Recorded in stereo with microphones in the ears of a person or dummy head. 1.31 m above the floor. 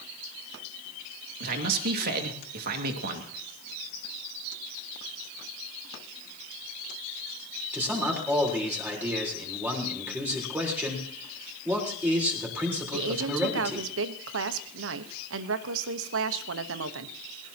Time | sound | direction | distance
1.4 | a man speaking | 50° right (ahead or behind) | 2 m
7.7 | a man speaking | 5° right (ahead or behind) | 4 m
12.9 | a woman speaking | 70° right (ahead or behind) | 1.2 m